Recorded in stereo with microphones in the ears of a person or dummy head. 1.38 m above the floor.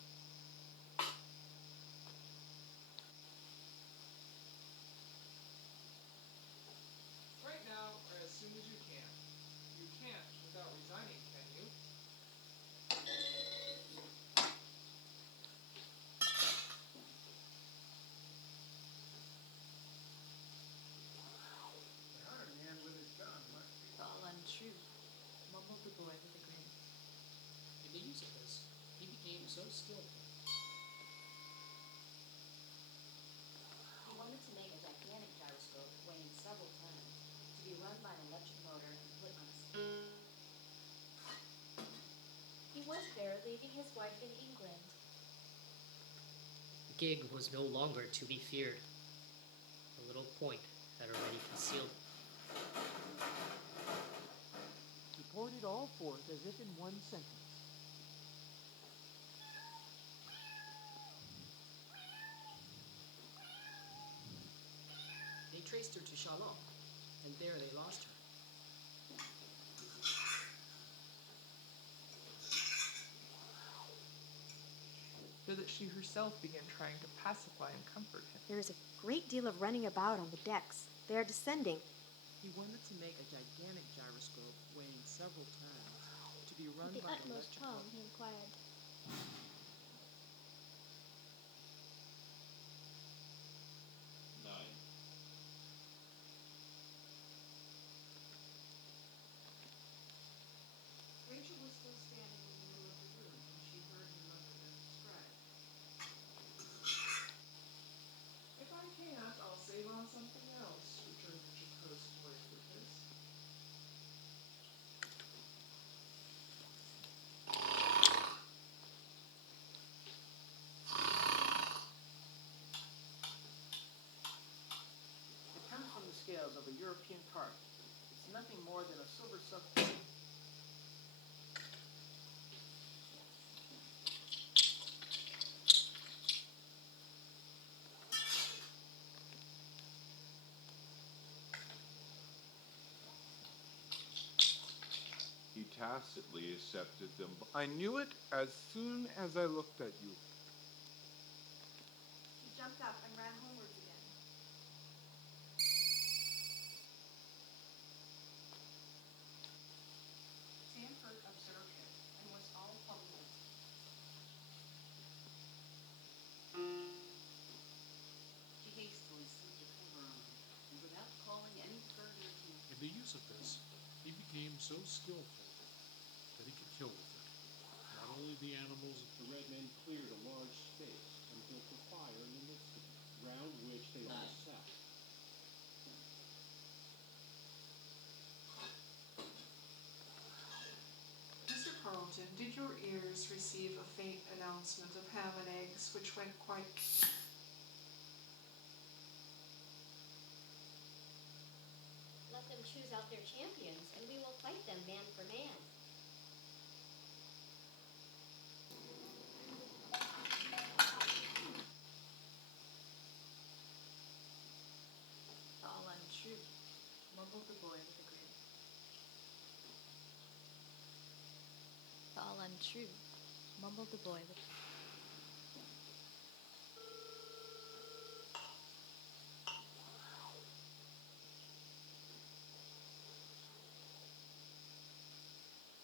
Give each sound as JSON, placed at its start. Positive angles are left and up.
{"t": 1.0, "sound": "a snare drum", "side_deg": 35, "distance_m": 3.5}
{"t": 7.4, "sound": "a woman speaking", "side_deg": 65, "distance_m": 9.0}
{"t": 12.9, "sound": "a clunk", "side_deg": 35, "distance_m": 2.5}
{"t": 16.2, "sound": "dishes clattering", "side_deg": -15, "distance_m": 1.5}
{"t": 22.1, "sound": "a man speaking", "side_deg": 45, "distance_m": 6.5}
{"t": 24.0, "sound": "a woman speaking", "side_deg": 65, "distance_m": 2.5}
{"t": 27.8, "sound": "a man speaking", "side_deg": 35, "distance_m": 3.5}
{"t": 30.5, "sound": "a bell", "side_deg": 45, "distance_m": 3.0}
{"t": 34.0, "sound": "a woman speaking", "side_deg": 80, "distance_m": 6.5}
{"t": 39.7, "sound": "a piano", "side_deg": -60, "distance_m": 0.8}
{"t": 41.2, "sound": "a clink", "side_deg": 75, "distance_m": 3.0}
{"t": 42.7, "sound": "a woman speaking", "side_deg": 55, "distance_m": 4.5}
{"t": 46.9, "sound": "a man speaking", "side_deg": -50, "distance_m": 1.0}
{"t": 51.1, "sound": "a rattle", "side_deg": 40, "distance_m": 3.0}
{"t": 55.2, "sound": "a woman speaking", "side_deg": 15, "distance_m": 0.5}
{"t": 59.4, "sound": "a cat meowing", "side_deg": -20, "distance_m": 1.7}
{"t": 65.5, "sound": "a man speaking", "side_deg": -75, "distance_m": 1.6}
{"t": 69.2, "sound": "cutlery clinking", "side_deg": 75, "distance_m": 6.5}
{"t": 75.5, "sound": "a woman speaking", "side_deg": 50, "distance_m": 1.3}
{"t": 78.5, "sound": "a woman speaking", "side_deg": 15, "distance_m": 0.7}
{"t": 82.4, "sound": "a woman speaking", "side_deg": -60, "distance_m": 0.7}
{"t": 86.8, "sound": "a woman speaking", "side_deg": 35, "distance_m": 0.8}
{"t": 89.0, "sound": "an explosion", "side_deg": 70, "distance_m": 9.5}
{"t": 94.3, "sound": "a man speaking", "side_deg": 85, "distance_m": 3.5}
{"t": 101.3, "sound": "a woman speaking", "side_deg": 40, "distance_m": 5.5}
{"t": 106.0, "sound": "cutlery clinking", "side_deg": 55, "distance_m": 8.0}
{"t": 108.6, "sound": "a woman speaking", "side_deg": 85, "distance_m": 4.0}
{"t": 115.0, "sound": "chewing", "side_deg": 70, "distance_m": 0.6}
{"t": 117.5, "sound": "snoring", "side_deg": -50, "distance_m": 1.3}
{"t": 122.7, "sound": "cutlery clinking", "side_deg": 65, "distance_m": 4.0}
{"t": 125.5, "sound": "a man speaking", "side_deg": 35, "distance_m": 2.0}
{"t": 129.8, "sound": "a thud", "side_deg": 50, "distance_m": 1.3}
{"t": 131.6, "sound": "chewing", "side_deg": 35, "distance_m": 5.0}
{"t": 138.1, "sound": "dishes clattering", "side_deg": 65, "distance_m": 6.5}
{"t": 141.5, "sound": "chewing", "side_deg": 20, "distance_m": 2.5}
{"t": 145.6, "sound": "a man speaking", "side_deg": -5, "distance_m": 0.8}
{"t": 147.5, "sound": "a man speaking", "side_deg": 0, "distance_m": 0.7}
{"t": 152.4, "sound": "a woman speaking", "side_deg": 50, "distance_m": 4.0}
{"t": 155.6, "sound": "a ringtone", "side_deg": -25, "distance_m": 0.6}
{"t": 160.7, "sound": "a woman speaking", "side_deg": 75, "distance_m": 6.5}
{"t": 166.5, "sound": "a piano", "side_deg": -15, "distance_m": 1.3}
{"t": 168.6, "sound": "a woman speaking", "side_deg": 80, "distance_m": 4.0}
{"t": 172.7, "sound": "a man speaking", "side_deg": 70, "distance_m": 1.3}
{"t": 179.2, "sound": "a man speaking", "side_deg": -35, "distance_m": 1.0}
{"t": 184.0, "sound": "a man speaking", "side_deg": 85, "distance_m": 2.5}
{"t": 188.5, "sound": "a clink", "side_deg": 50, "distance_m": 3.5}
{"t": 191.5, "sound": "a woman speaking", "side_deg": 70, "distance_m": 5.0}
{"t": 196.8, "sound": "a whoosh", "side_deg": 70, "distance_m": 2.5}
{"t": 202.3, "sound": "a woman speaking", "side_deg": 55, "distance_m": 4.0}
{"t": 208.7, "sound": "a dropped coin", "side_deg": 20, "distance_m": 0.9}
{"t": 215.6, "sound": "a woman speaking", "side_deg": 80, "distance_m": 2.5}
{"t": 222.2, "sound": "a woman speaking", "side_deg": 55, "distance_m": 0.8}
{"t": 224.4, "sound": "an explosion", "side_deg": 50, "distance_m": 5.0}
{"t": 226.8, "sound": "a ringtone", "side_deg": 55, "distance_m": 4.5}
{"t": 228.3, "sound": "a clink", "side_deg": 65, "distance_m": 3.5}